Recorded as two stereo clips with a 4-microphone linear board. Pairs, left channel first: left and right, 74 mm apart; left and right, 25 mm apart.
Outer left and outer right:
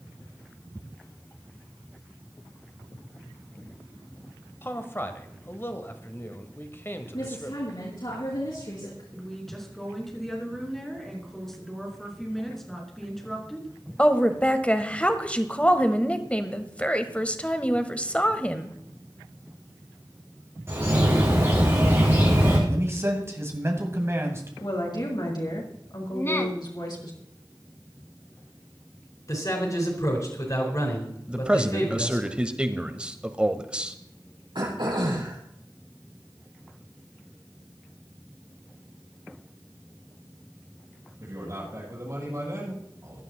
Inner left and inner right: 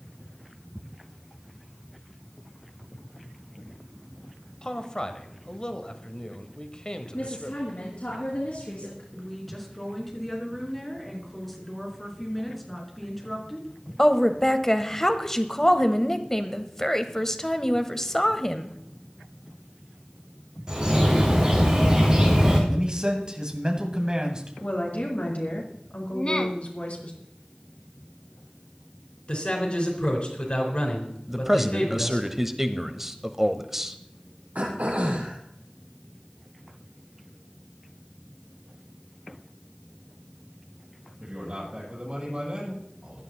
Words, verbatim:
Upon a Friday, a little after noon, we came to Missus this river. Missus Heinemann taught her the mysteries of... Could we just go into the other room there and close the door for a few minutes, not to be interrupted? Oh, Rebecca, how could you call him a nickname the very first time you ever saw him? And he sent his mental commands to... Well, I do, my dear. Uncle William's voice was... The savages approached without running. The president asserted his ignorance of all this. If you're not back with the money by then,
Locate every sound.
4.6 s a man speaking: 30° left (ahead or behind), 1.3 m
7.1 s a woman speaking: 75° left (ahead or behind), 4.5 m
9.1 s a woman speaking: 5° left (ahead or behind), 4 m
14.0 s a woman speaking: 15° left (ahead or behind), 1.1 m
20.7 s a bird: 30° right (ahead or behind), 5.5 m
22.7 s a man speaking: 35° right (ahead or behind), 1.9 m
24.6 s a woman speaking: 65° left (ahead or behind), 4 m
26.1 s a woman speaking: 30° left (ahead or behind), 1.0 m
29.3 s a man speaking: 50° left (ahead or behind), 3.5 m
31.3 s a man speaking: 15° right (ahead or behind), 1.1 m
34.5 s throat clearing: 80° right, 5 m
41.2 s a man speaking: 40° right (ahead or behind), 9 m